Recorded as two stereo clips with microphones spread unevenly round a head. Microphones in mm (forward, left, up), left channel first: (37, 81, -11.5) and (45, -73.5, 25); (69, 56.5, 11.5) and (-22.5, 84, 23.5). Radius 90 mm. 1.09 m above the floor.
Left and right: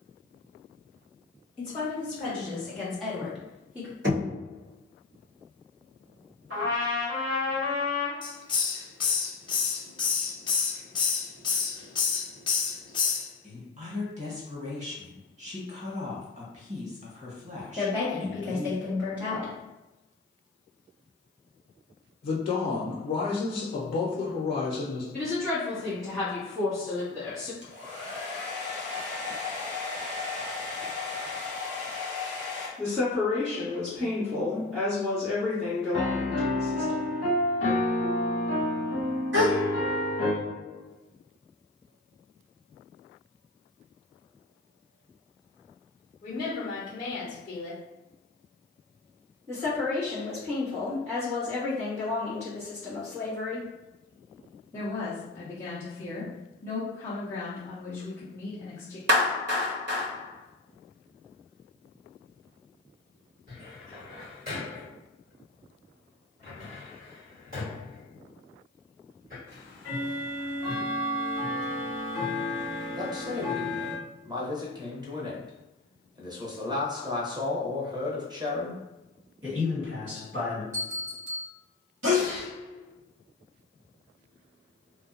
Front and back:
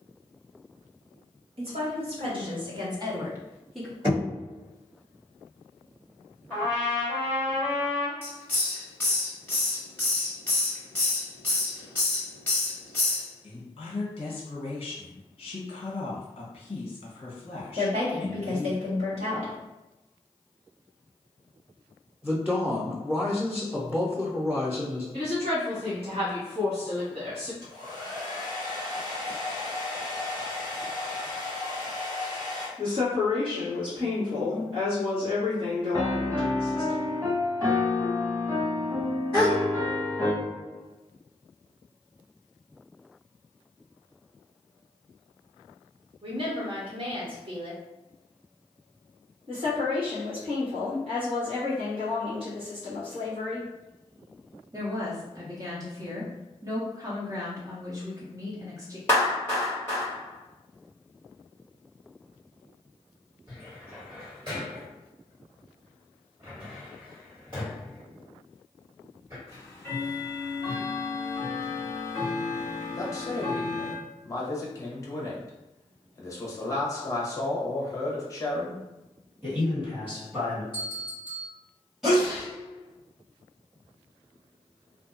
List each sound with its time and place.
1.6 s a woman speaking: 170° left, 1.4 m; by 3.9 s 15° left, 0.6 m
4.0 s knocking: 125° right, 1.8 m
6.5 s a trumpet: 100° right, 1.1 m
8.2 s a hiss: 45° left, 0.9 m
13.4 s a woman speaking: 40° right, 1.2 m
17.8 s a woman speaking: 170° right, 1.2 m
22.2 s a man speaking: 80° left, 0.7 m
25.1 s a woman speaking: 175° left, 1.3 m
27.6 s a hair dryer: 140° right, 0.6 m
32.8 s a woman speaking: 145° right, 1.3 m
35.9 s a piano: 120° left, 0.9 m
39.3 s a gasp: 105° right, 0.9 m
46.2 s a woman speaking: 150° left, 0.8 m
49.5 s a woman speaking: 145° right, 1.2 m
54.7 s a woman speaking: 130° left, 0.6 m
59.1 s a clap: 95° right, 1.0 m
63.5 s a cupboard door: 135° right, 1.5 m
69.5 s ticking: 165° right, 1.6 m
73.0 s a man speaking: 20° right, 0.8 m
79.4 s a man speaking: 125° right, 1.9 m
80.7 s a bell: 140° right, 1.6 m
82.0 s a sneeze: 105° right, 1.2 m